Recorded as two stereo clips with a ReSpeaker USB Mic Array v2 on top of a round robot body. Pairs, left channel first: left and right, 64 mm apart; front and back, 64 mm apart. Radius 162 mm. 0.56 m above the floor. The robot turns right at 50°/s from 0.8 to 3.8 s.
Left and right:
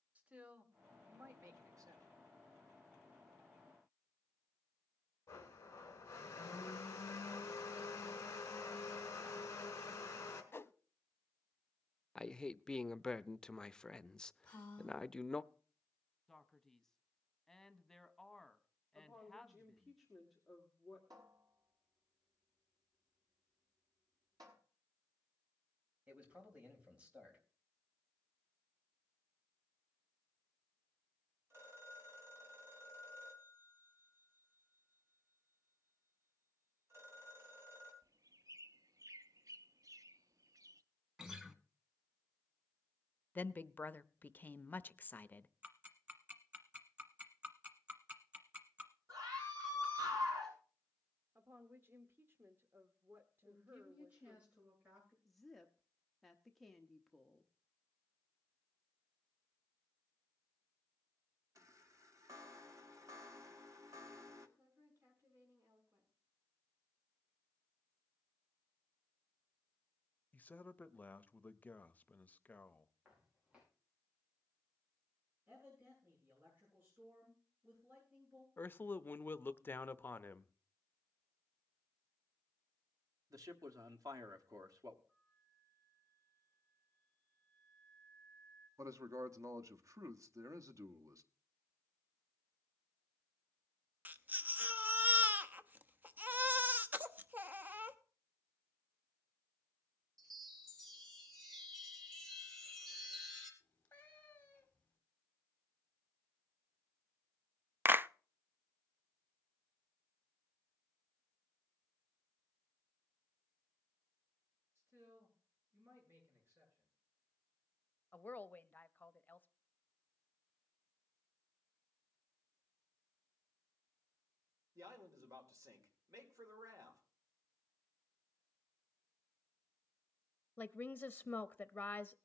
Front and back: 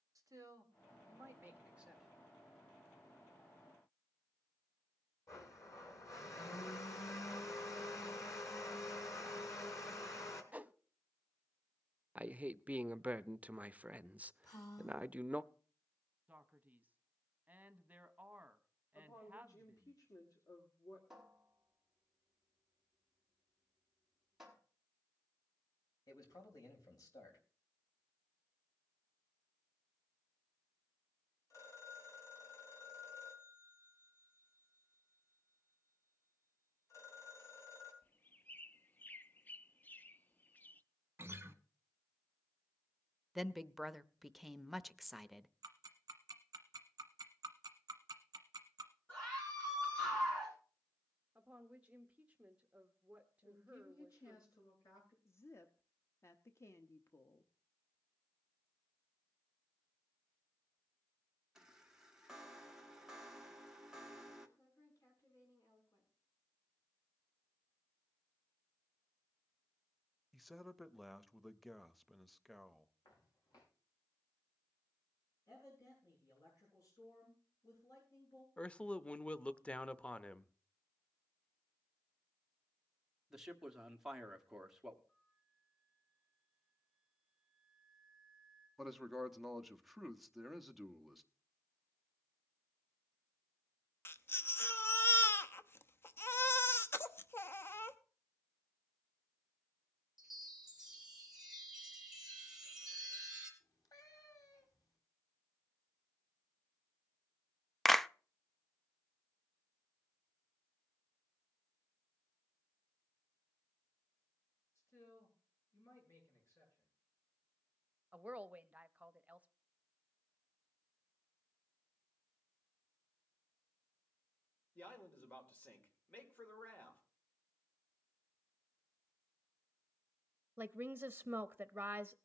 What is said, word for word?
Still, might make an exception. I hate being a burden to my friends, Paul. and I do not. Socrates. And there are, and upon have which been. Impeachment of what? It was probably in from the start. Then Big Brother became much excited. Upon which impeachment of what to well, her was a chance to look after Zip at the candy pull. Clever, captivating, eloquent. He sat up at last with a gasp and a scowl. Evidently the electrical storm with lightning bolt. Ursula Winwood looked down upon him. The ship was on fire, of course. What? But as regards knowledge of truths, there is a dualist. Still, you might make an exception. A whirlwind, I've called it elsewhere. The island is about to sink. Make for the raft. Like rings of smoke that rise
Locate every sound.
0.1 s a man speaking: 160° right, 2.5 m; by 2.2 s 90° right, 2.5 m
5.3 s a blender: 40° left, 1.4 m
10.5 s a whoosh: 120° left, 0.8 m
12.2 s a man speaking: 150° left, 0.6 m
14.4 s a woman speaking: 20° left, 4 m
16.3 s a man speaking: 170° left, 1.2 m
18.9 s a woman speaking: straight ahead, 2 m
21.1 s a cupboard door: 95° right, 5 m
26.1 s a man speaking: 20° right, 3.5 m
31.5 s a phone ringing: 40° right, 5 m
38.0 s a bird: 65° right, 0.5 m
41.2 s a guitar: 160° right, 1.5 m
43.4 s a woman speaking: 95° left, 0.8 m
45.6 s ticking: 155° right, 1.3 m
49.1 s a scream: 65° right, 6 m
51.4 s a woman speaking: 120° right, 1.3 m
53.4 s a woman speaking: 25° right, 9 m
55.2 s a woman speaking: 5° left, 1.1 m
61.5 s a chime: 100° right, 1.9 m
64.6 s a woman speaking: 40° right, 7.5 m
70.3 s a man speaking: 90° left, 0.9 m
73.0 s footsteps: 15° right, 7 m
75.5 s a man speaking: 30° right, 8.5 m
78.6 s a man speaking: 60° left, 0.8 m
83.3 s a man speaking: 100° right, 1.6 m
85.1 s a flute: 35° right, 9 m
88.8 s a man speaking: 90° right, 1.2 m
94.0 s a baby crying: 40° right, 0.9 m
100.2 s a chime: 95° right, 3.5 m
103.6 s a cat meowing: 25° left, 1.7 m
107.8 s a clap: 85° right, 0.6 m
114.8 s a man speaking: 45° right, 8.5 m
118.1 s a woman speaking: 130° left, 0.7 m
124.8 s a man speaking: 65° right, 3 m
130.6 s a woman speaking: 140° left, 0.7 m